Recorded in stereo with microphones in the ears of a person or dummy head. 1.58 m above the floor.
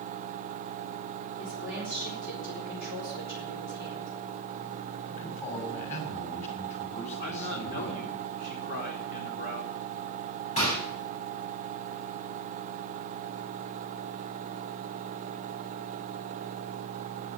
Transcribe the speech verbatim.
His glance shifted to the control switch under his hand. You can follow the handle which can traverse this. I'm not knowing you, she cried in her route.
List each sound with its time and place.
1.4 s a woman speaking: 65° left (ahead or behind), 4.5 m
5.1 s a man speaking: 40° left (ahead or behind), 6 m
7.2 s a man speaking: 45° left (ahead or behind), 4 m
10.6 s a gunshot: 30° left (ahead or behind), 5 m